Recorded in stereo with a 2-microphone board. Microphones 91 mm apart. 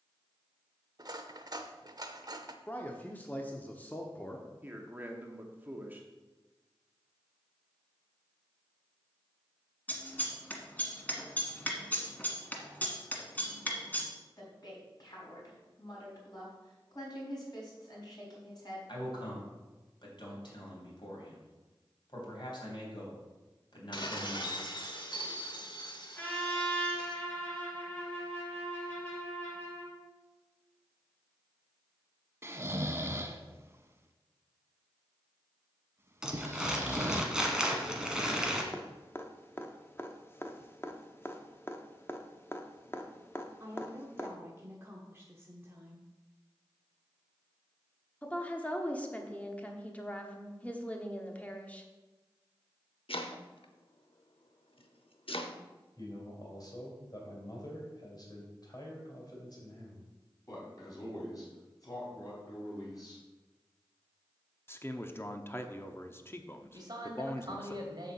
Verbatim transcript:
Fry a few slices of salt pork, ear grinned and looked foolish. The big coward, muttered Olaf, clenching his fists and shaking his head. I will come, but don't tell him beforehand. For perhaps I may go, but not till morning. I have no doubt I can accomplish this in time. Papa has always spent the income he derived from his living in the parish. You know also that my mother has her entire confidence in him. But, as always, thought brought no release. Skin was drawn tightly over his cheekbones. The bones themselves.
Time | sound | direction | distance
1.0 | cutlery clinking | 45° right (ahead or behind) | 0.7 m
2.7 | a man speaking | 20° left (ahead or behind) | 0.9 m
4.6 | a man speaking | 20° right (ahead or behind) | 1.0 m
9.9 | scissors | 20° left (ahead or behind) | 1.5 m
14.4 | a woman speaking | 45° left (ahead or behind) | 4 m
18.9 | a man speaking | 55° left (ahead or behind) | 3 m
23.9 | dishes clattering | 55° left (ahead or behind) | 1.1 m
26.2 | a trumpet | 15° left (ahead or behind) | 2 m
32.4 | snoring | 30° right (ahead or behind) | 0.7 m
36.2 | crumpling | 5° right (ahead or behind) | 1.4 m
38.7 | dripping | 25° left (ahead or behind) | 0.7 m
43.6 | a woman speaking | 30° right (ahead or behind) | 1.0 m
48.2 | a woman speaking | 15° left (ahead or behind) | 1.1 m
53.1 | chopping | 80° left | 0.7 m
56.0 | a man speaking | 45° left (ahead or behind) | 2.5 m
60.5 | a man speaking | 40° left (ahead or behind) | 4 m
64.7 | a man speaking | 25° left (ahead or behind) | 0.7 m
66.7 | a man speaking | 50° right (ahead or behind) | 2 m